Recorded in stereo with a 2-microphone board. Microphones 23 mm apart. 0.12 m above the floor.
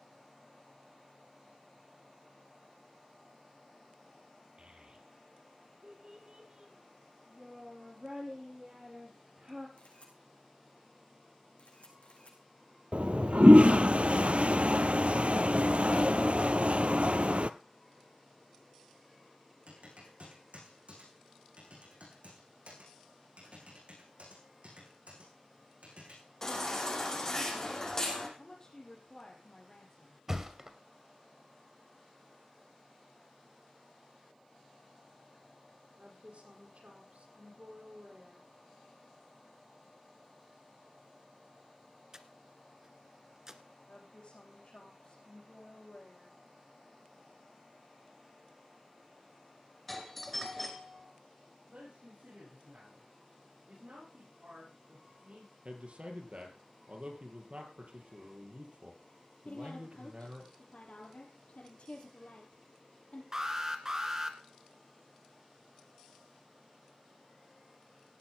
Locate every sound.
4.6 s a child speaking: 40° right (ahead or behind), 2.5 m; by 9.7 s 25° right (ahead or behind), 5 m
9.8 s a camera shutter: 65° left (ahead or behind), 6 m
12.9 s a toilet flushing: 60° right (ahead or behind), 0.6 m
19.7 s typing on a keyboard: 70° right (ahead or behind), 8 m
26.4 s a baby crying: 25° left (ahead or behind), 4.5 m
28.4 s a woman speaking: 30° left (ahead or behind), 5 m
30.3 s a thud: 20° right (ahead or behind), 1.9 m
36.0 s a woman speaking: 70° right (ahead or behind), 5 m
42.1 s breathing: 25° right (ahead or behind), 1.1 m
43.9 s a woman speaking: 55° left (ahead or behind), 8 m
49.9 s a doorbell: 5° left (ahead or behind), 2.5 m
51.7 s a man speaking: 60° right (ahead or behind), 8 m
55.6 s a man speaking: 65° right (ahead or behind), 3.5 m
59.5 s a woman speaking: 70° left (ahead or behind), 3 m
63.3 s an alarm: 25° right (ahead or behind), 1.9 m